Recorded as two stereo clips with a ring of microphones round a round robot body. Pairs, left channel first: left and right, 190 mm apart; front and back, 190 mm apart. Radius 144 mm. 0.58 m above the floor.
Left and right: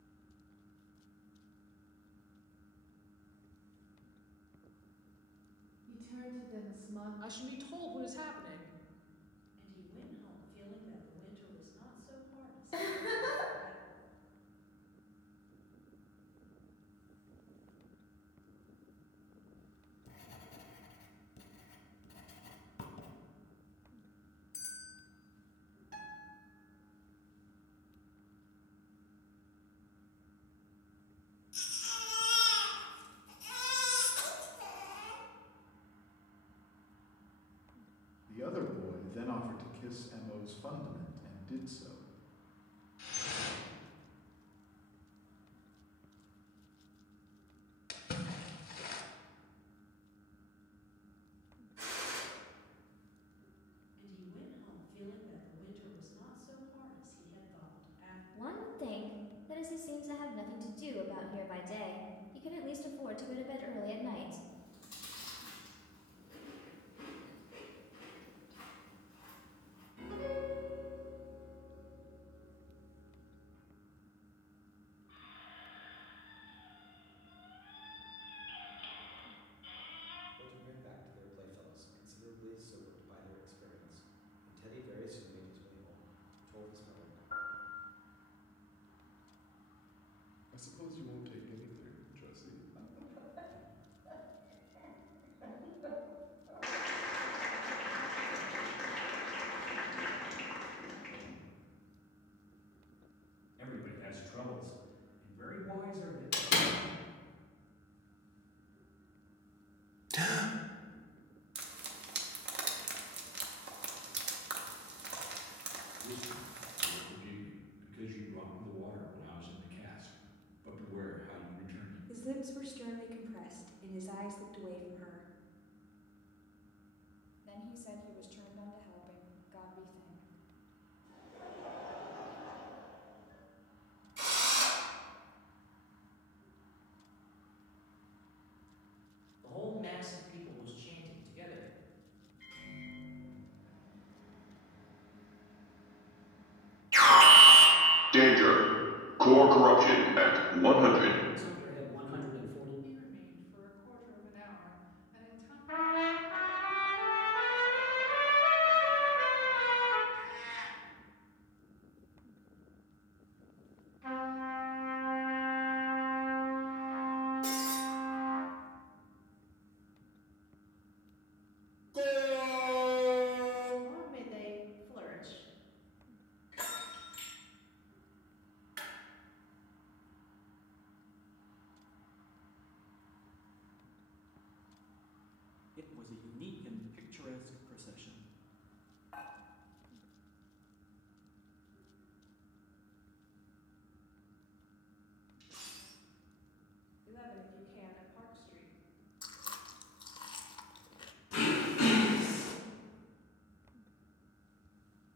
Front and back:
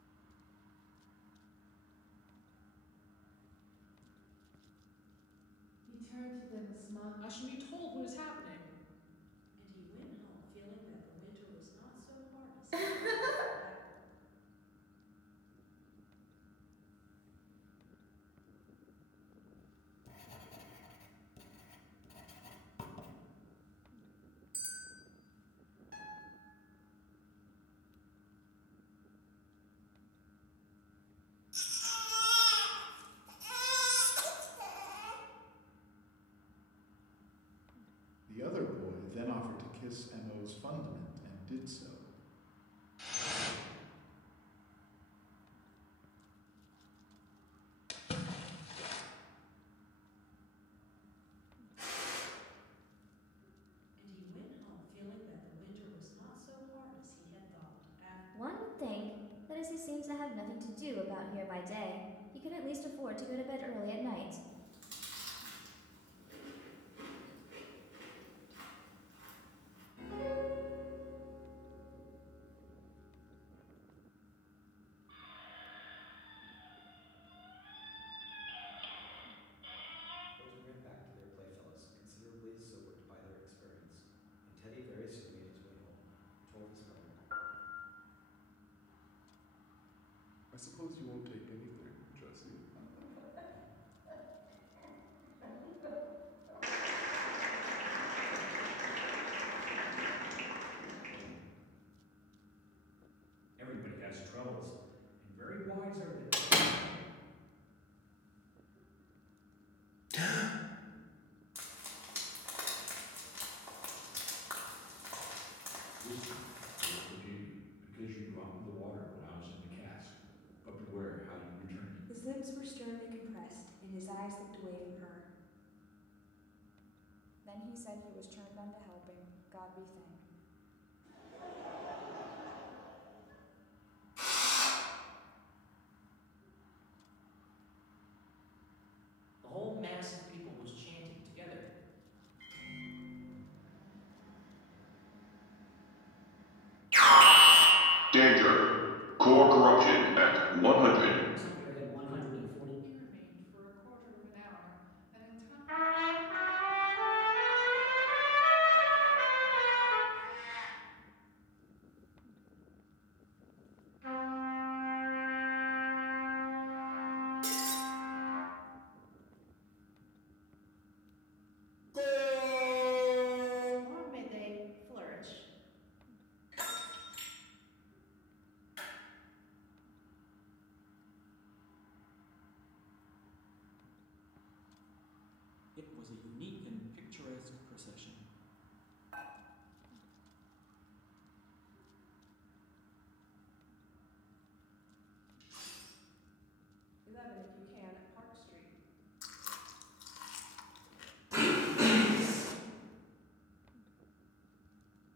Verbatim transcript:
He turned to them a smug. I should be told what is happening. And he went home feeling that the winter was not so hard as The other boy then offered to kiss Emo's fundament and did so. And he went home feeling that the winter was not so hard as he had thought. After One would think that as he seems to have nothing to do about here by day, he could at least afford to go to bed early at night. Teddy very soon made his way home, told his mother. I suppose you won't take anything, Jessie. Everybody has troubles, and very wise are they. Because you dropped the water when I was in the cask. But beware how you return it. His lips were sternly compressed, and his eyes looked away from her. Then he said he was turned on to helping, God be thanked. The whole mass of people was chanting together. Danger. Core corruption at one hundred. one hundred forty. He remained for a quarter of an hour, and in time... Or may they flourish? It was a unique and picturesque procession. eleven if you can at Park Street.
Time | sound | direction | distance
5.9 | a woman speaking | 95° right | 0.9 m
7.2 | a woman speaking | 35° right | 0.8 m
9.6 | a woman speaking | 175° right | 1.9 m
12.7 | a giggle | 155° left | 1.1 m
19.6 | writing | 55° left | 0.9 m
24.5 | a bell | 115° left | 1.0 m
25.9 | a guitar | 135° right | 0.8 m
31.5 | a baby crying | 105° left | 1.1 m
38.3 | a man speaking | 170° left | 0.8 m
43.0 | dripping | 90° left | 1.0 m
47.9 | a splash | 55° left | 0.7 m
51.8 | a gunshot | 120° right | 1.4 m
54.0 | a woman speaking | 140° left | 2.5 m
58.3 | a woman speaking | 110° left | 0.7 m
64.5 | chewing | 155° left | 1.1 m
70.0 | a piano | 130° right | 1.2 m
75.1 | a squeak | 115° left | 1.4 m
80.4 | a man speaking | 95° right | 1.9 m
87.3 | a piano | 150° left | 1.3 m
90.5 | a man speaking | 75° left | 1.1 m
92.8 | laughter | 150° right | 2 m
96.6 | a clap | straight behind | 0.9 m
103.6 | a man speaking | 160° left | 2.5 m
106.3 | a door slam | 100° left | 1.2 m
110.1 | a gasp | 25° right | 0.6 m
111.5 | frying | 105° right | 0.7 m
116.0 | a man speaking | 75° right | 2.5 m
122.1 | a woman speaking | 135° right | 1.2 m
127.5 | a woman speaking | 110° left | 0.8 m
131.0 | laughter | 165° left | 2 m
134.2 | a drill | 80° right | 1.7 m
139.4 | a man speaking | 130° left | 2 m
142.4 | a microwave | 175° right | 1.2 m
146.9 | an alarm | 145° right | 0.9 m
151.4 | a man speaking | 95° right | 1.5 m
152.8 | a woman speaking | 145° left | 2.5 m
155.7 | a trumpet | 165° left | 1.8 m
160.1 | a cat meowing | 60° right | 1.6 m
164.0 | a trumpet | 155° right | 2.5 m
167.4 | breaking glass | 165° right | 0.9 m
171.9 | a shout | 120° right | 1.3 m
173.8 | a woman speaking | 135° left | 1.1 m
176.5 | a bell | 135° left | 1.5 m
178.8 | a clap | 65° right | 2 m
185.8 | a man speaking | 160° right | 0.7 m
189.1 | dishes clattering | straight behind | 0.8 m
195.4 | a dropped coin | 140° right | 0.7 m
197.1 | a woman speaking | 130° left | 1.4 m
199.2 | chewing | 20° left | 0.5 m
201.3 | throat clearing | 105° left | 1.0 m